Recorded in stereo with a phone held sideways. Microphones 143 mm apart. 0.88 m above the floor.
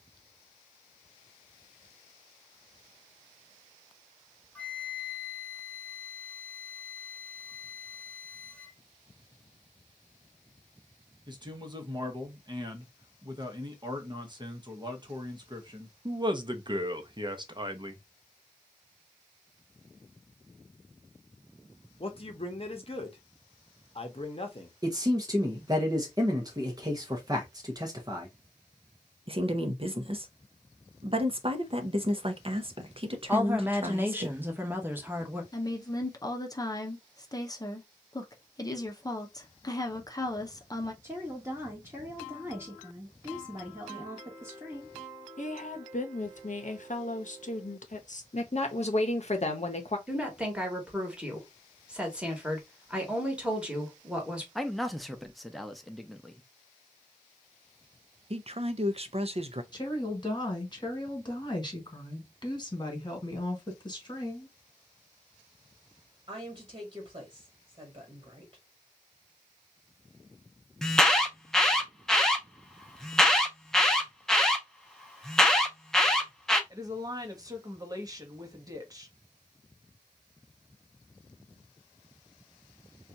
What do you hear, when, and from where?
4.5 s a flute: 10° left (ahead or behind), 0.7 m
11.3 s a man speaking: 30° right (ahead or behind), 0.9 m
16.1 s a man speaking: 35° right (ahead or behind), 0.6 m
22.0 s a man speaking: 45° left (ahead or behind), 0.8 m
24.8 s a man speaking: 25° right (ahead or behind), 0.8 m
29.3 s a woman speaking: 40° right (ahead or behind), 0.7 m
33.3 s a woman speaking: 15° right (ahead or behind), 0.9 m
35.5 s a woman speaking: 25° left (ahead or behind), 0.7 m
41.0 s a woman speaking: 20° right (ahead or behind), 1.0 m
45.4 s a woman speaking: 60° left (ahead or behind), 0.7 m
48.3 s a woman speaking: 50° left (ahead or behind), 0.7 m
50.1 s a woman speaking: 5° right (ahead or behind), 1.3 m
54.5 s a man speaking: centre (ahead or behind), 0.6 m
58.3 s a man speaking: 45° right (ahead or behind), 0.5 m
59.7 s a woman speaking: 30° left (ahead or behind), 1.4 m
66.3 s a woman speaking: 40° right (ahead or behind), 1.6 m
70.8 s an alarm: 5° left (ahead or behind), 0.6 m
76.7 s a woman speaking: 25° right (ahead or behind), 0.9 m